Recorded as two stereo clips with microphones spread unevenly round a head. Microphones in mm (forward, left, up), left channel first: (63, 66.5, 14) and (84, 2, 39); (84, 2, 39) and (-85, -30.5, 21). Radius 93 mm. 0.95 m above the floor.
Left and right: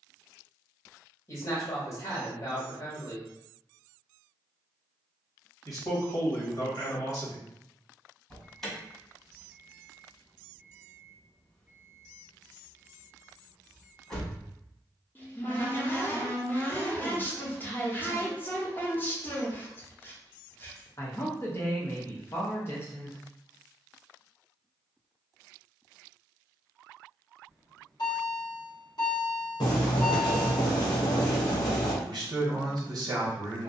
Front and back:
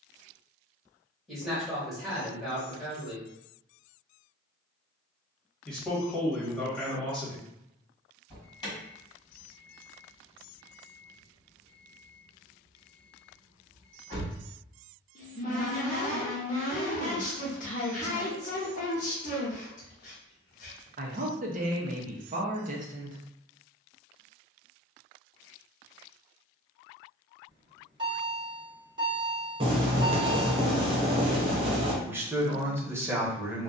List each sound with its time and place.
1.3 s a man speaking: 105° left, 1.6 m
5.7 s a man speaking: 100° left, 1.6 m
8.3 s an alarm: 70° left, 1.6 m
15.2 s a cupboard door: 30° left, 0.7 m
21.0 s a man speaking: 155° left, 0.6 m
27.5 s a bell: 125° left, 1.3 m
29.6 s boiling: 130° left, 0.6 m
32.0 s a man speaking: 105° right, 0.8 m